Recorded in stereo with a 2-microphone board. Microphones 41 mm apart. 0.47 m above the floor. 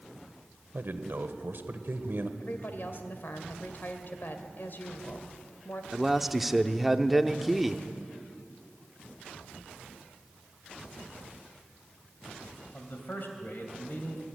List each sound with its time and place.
0.7 s a man speaking: 60° right (ahead or behind), 1.4 m
2.4 s a woman speaking: 55° left (ahead or behind), 1.9 m
5.9 s a man speaking: 5° right (ahead or behind), 0.7 m
12.7 s a man speaking: 50° left (ahead or behind), 3 m